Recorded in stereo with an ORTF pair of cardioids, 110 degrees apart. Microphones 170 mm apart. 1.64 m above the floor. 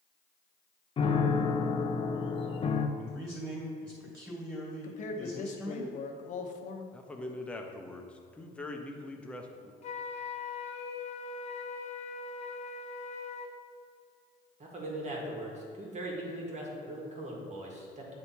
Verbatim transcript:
When reasoning is peculiarly Compared with instrument disjointed, work, all form half a minute afterwards, two very neatly dressed Half a minute afterwards, two very neatly dressed, colored boys stepped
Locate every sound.
1.0 s a piano: 30° left, 0.6 m
3.0 s a man speaking: 10° right, 2 m
4.8 s a man speaking: 45° left, 0.9 m
6.9 s a man speaking: 5° left, 0.8 m
9.8 s a flute: 40° left, 0.8 m
14.6 s a man speaking: 45° right, 1.7 m